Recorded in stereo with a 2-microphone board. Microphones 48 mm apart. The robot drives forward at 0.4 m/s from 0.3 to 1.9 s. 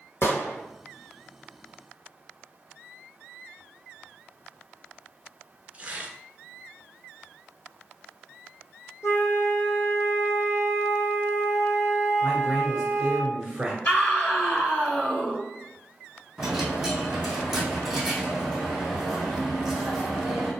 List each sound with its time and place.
0.2 s an explosion: 60° left (ahead or behind), 1.0 m; by 0.6 s 65° left (ahead or behind), 1.0 m
5.7 s tearing paper: 25° right (ahead or behind), 0.7 m
9.0 s a flute: 80° left, 0.9 m
12.2 s a man speaking: 15° right (ahead or behind), 1.3 m
13.8 s a scream: 35° left (ahead or behind), 1.8 m
16.4 s a dropped coin: 5° right (ahead or behind), 1.8 m